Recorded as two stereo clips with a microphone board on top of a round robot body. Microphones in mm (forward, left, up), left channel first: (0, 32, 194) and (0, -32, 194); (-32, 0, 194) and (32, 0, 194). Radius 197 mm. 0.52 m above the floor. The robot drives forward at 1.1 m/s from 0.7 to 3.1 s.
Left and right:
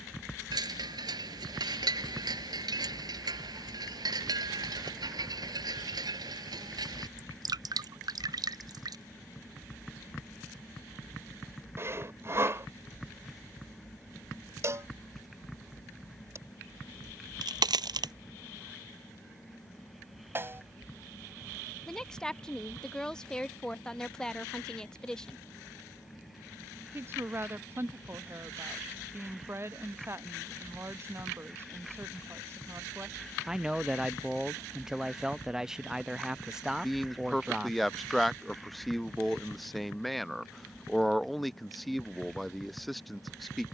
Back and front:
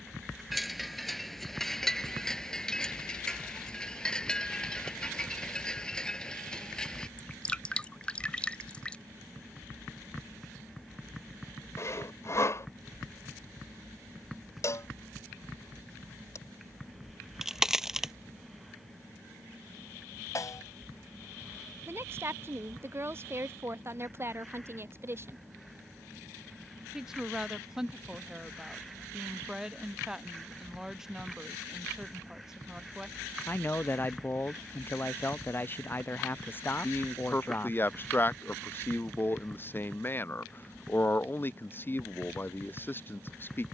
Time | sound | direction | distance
0.5 | a chime | 90° right | ?
7.2 | dripping | 105° right | ?
11.8 | sawing | 140° right | ?
14.6 | a cowbell | 140° right | ?
17.0 | a crack | 85° right | ?
20.4 | a snare drum | 145° right | ?
21.9 | a woman speaking | 15° left | ?
26.9 | a woman speaking | 75° right | ?
33.5 | a man speaking | 165° right | ?
36.8 | a man speaking | straight behind | ?